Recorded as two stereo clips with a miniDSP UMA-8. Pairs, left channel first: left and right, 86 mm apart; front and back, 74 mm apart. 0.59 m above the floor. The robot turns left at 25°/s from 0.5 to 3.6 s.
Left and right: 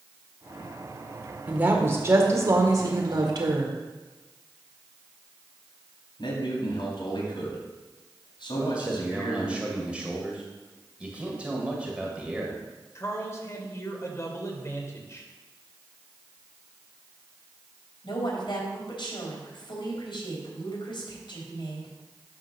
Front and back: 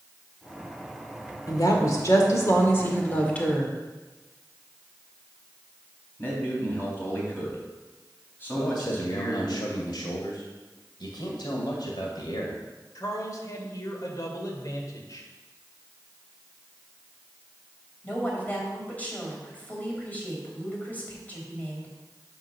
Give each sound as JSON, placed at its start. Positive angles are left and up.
{"t": 1.5, "sound": "a woman speaking", "azimuth_deg": -20, "distance_m": 1.8}
{"t": 6.2, "sound": "a man speaking", "azimuth_deg": 60, "distance_m": 3.5}
{"t": 8.6, "sound": "a man speaking", "azimuth_deg": -15, "distance_m": 1.9}
{"t": 12.9, "sound": "a man speaking", "azimuth_deg": 35, "distance_m": 1.9}
{"t": 18.0, "sound": "a woman speaking", "azimuth_deg": 70, "distance_m": 3.0}